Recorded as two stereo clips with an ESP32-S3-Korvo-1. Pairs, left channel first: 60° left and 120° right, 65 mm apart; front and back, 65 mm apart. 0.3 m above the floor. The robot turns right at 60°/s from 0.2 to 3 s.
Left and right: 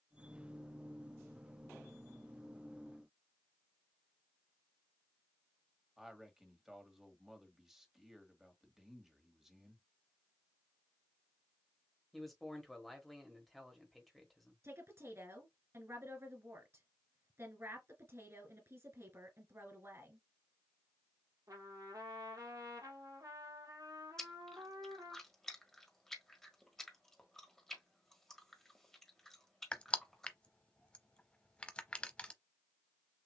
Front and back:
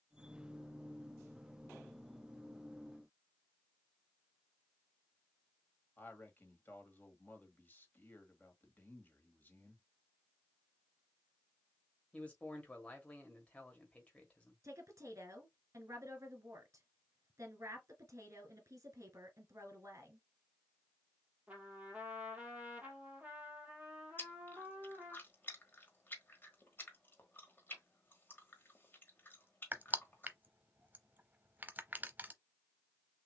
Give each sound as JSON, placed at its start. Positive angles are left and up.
{"t": 6.0, "sound": "a man speaking", "azimuth_deg": -40, "distance_m": 1.4}
{"t": 12.1, "sound": "a man speaking", "azimuth_deg": -25, "distance_m": 1.1}
{"t": 14.6, "sound": "a woman speaking", "azimuth_deg": -150, "distance_m": 1.6}
{"t": 21.5, "sound": "a trumpet", "azimuth_deg": -110, "distance_m": 1.6}
{"t": 24.2, "sound": "chewing", "azimuth_deg": -20, "distance_m": 1.3}
{"t": 29.7, "sound": "crushing", "azimuth_deg": 130, "distance_m": 0.6}